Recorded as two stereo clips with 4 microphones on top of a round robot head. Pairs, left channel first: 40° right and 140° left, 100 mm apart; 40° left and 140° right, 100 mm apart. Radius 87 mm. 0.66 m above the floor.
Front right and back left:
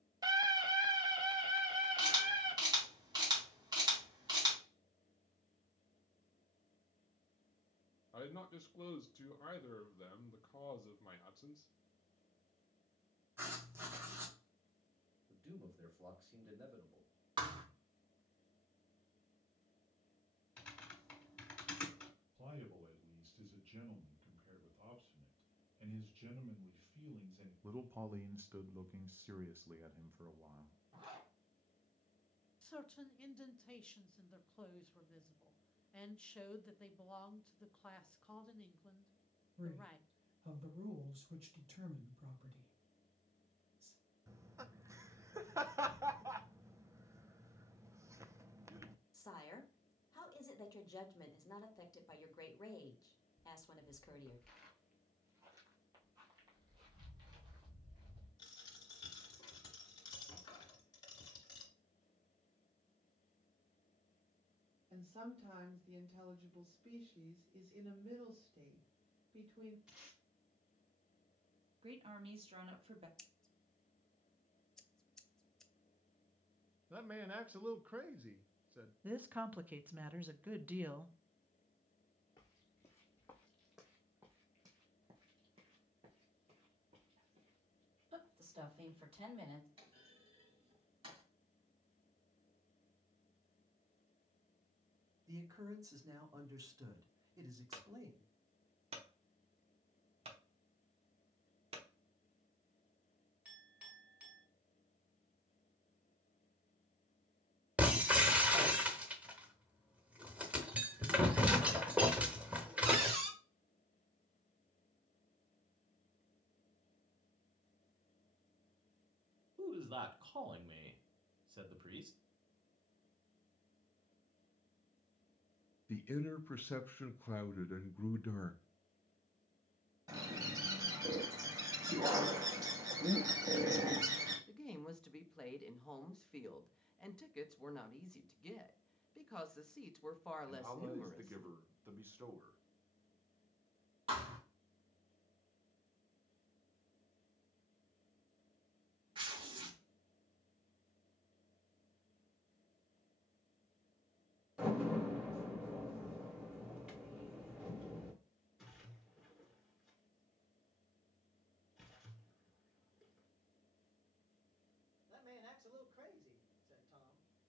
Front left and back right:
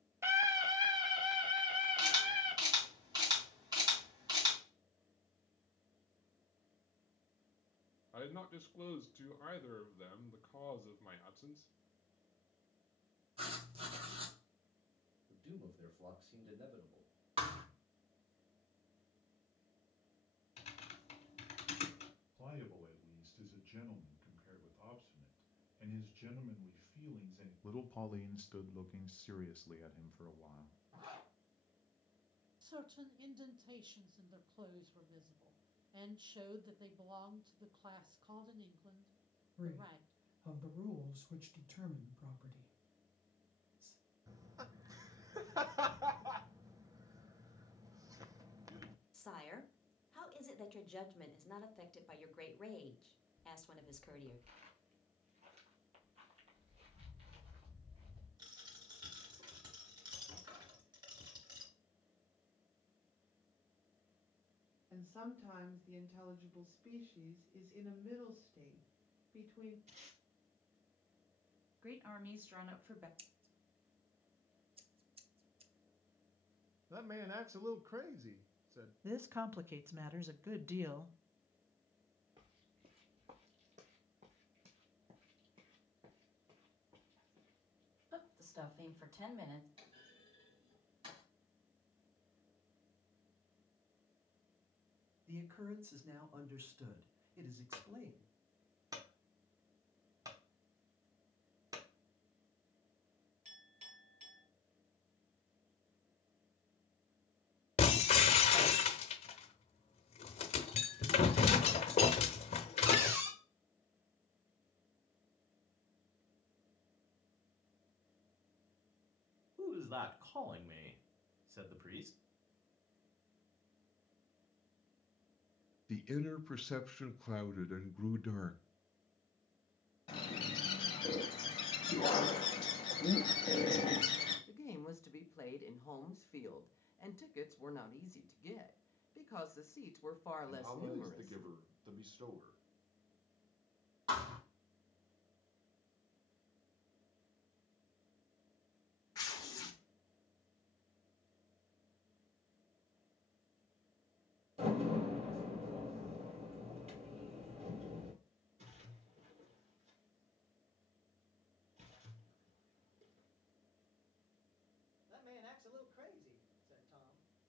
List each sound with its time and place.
0.2 s a scream: 165° left, 0.9 m; by 2.5 s 175° right, 2.5 m
2.0 s a camera shutter: straight behind, 2.5 m
8.1 s a man speaking: 20° right, 0.6 m
13.4 s writing: 155° right, 1.2 m
15.3 s a man speaking: 160° right, 1.5 m
17.4 s a thud: 175° right, 0.5 m
20.6 s typing on a keyboard: 35° left, 1.1 m
22.3 s a man speaking: 150° left, 2.5 m
27.6 s a man speaking: 100° left, 0.6 m
30.9 s a zipper: 175° left, 1.3 m
32.6 s a man speaking: 120° right, 0.7 m
39.6 s a man speaking: 150° left, 3 m
44.3 s laughter: 175° right, 0.6 m
49.1 s a woman speaking: 40° right, 1.1 m
53.4 s footsteps: 60° right, 0.8 m; by 58.3 s 175° right, 2.5 m
58.4 s a dropped coin: 90° right, 1.4 m
64.9 s a woman speaking: 150° left, 2 m
69.9 s tape being pulled: 140° right, 1.3 m
71.8 s a woman speaking: 150° left, 1.2 m
73.2 s scissors: 125° right, 0.6 m
76.9 s a man speaking: 160° right, 0.5 m
79.0 s a woman speaking: 165° right, 0.6 m
82.4 s footsteps: 95° right, 1.5 m; by 89.0 s 150° left, 3.5 m
88.1 s a woman speaking: 160° left, 3 m
89.8 s a clunk: straight behind, 2.5 m
95.3 s a man speaking: 170° left, 1.3 m
97.7 s a clunk: 165° left, 0.9 m
103.5 s a clink: 140° right, 1.6 m
107.8 s breaking glass: 60° left, 0.9 m
112.8 s a cupboard door: 150° left, 1.5 m
119.6 s a man speaking: 165° left, 0.9 m
125.9 s a man speaking: 35° right, 0.5 m
130.1 s a bird: 85° left, 0.7 m
134.5 s a woman speaking: 35° left, 0.8 m
140.5 s a man speaking: 155° right, 1.0 m
144.1 s a thud: 170° left, 2.0 m
149.2 s tearing paper: 95° left, 0.7 m
154.6 s a door slam: 140° right, 1.5 m
158.6 s a splash: 135° right, 1.5 m
165.1 s a man speaking: 175° right, 2.5 m